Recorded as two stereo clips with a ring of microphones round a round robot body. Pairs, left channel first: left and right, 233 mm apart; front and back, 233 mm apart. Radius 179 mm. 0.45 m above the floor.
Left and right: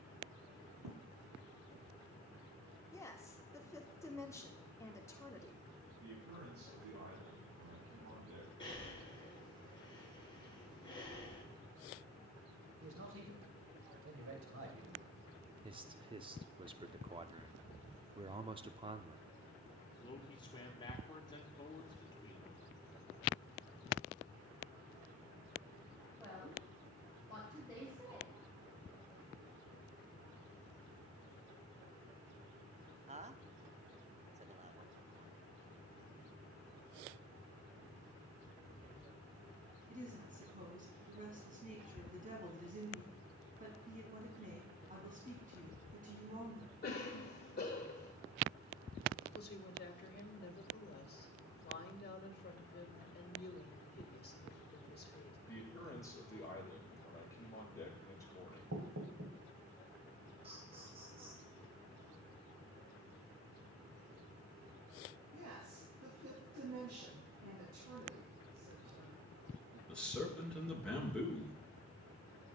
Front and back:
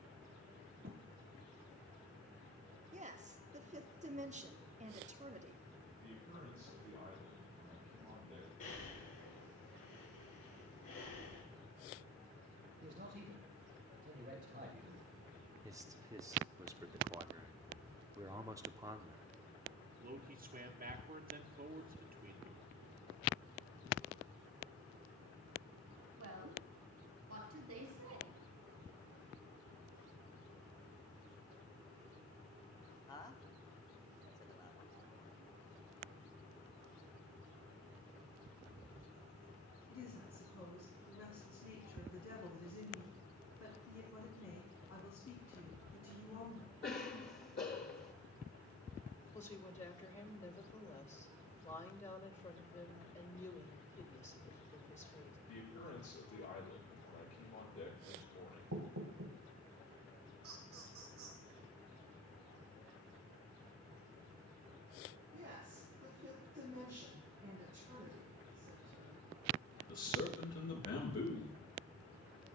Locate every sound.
0.8 s a thud: 120° right, 1.9 m
2.9 s a woman speaking: 155° left, 1.3 m
6.0 s a man speaking: 80° right, 4.5 m
8.6 s breathing: 20° left, 6.5 m
12.8 s a man speaking: 120° right, 3 m
15.6 s a man speaking: 120° right, 0.7 m
20.0 s a man speaking: 150° left, 1.4 m
26.2 s a woman speaking: 170° right, 3 m
33.1 s a man speaking: 60° right, 0.9 m
39.9 s a woman speaking: 35° right, 4.5 m
46.8 s a cough: 45° left, 1.6 m
49.3 s a woman speaking: 55° left, 2 m
55.5 s a man speaking: 15° left, 8 m
58.7 s knocking: 140° right, 1.4 m
60.4 s laughter: 160° right, 2.5 m
65.3 s a woman speaking: 105° right, 4 m
69.9 s a man speaking: 5° left, 6.5 m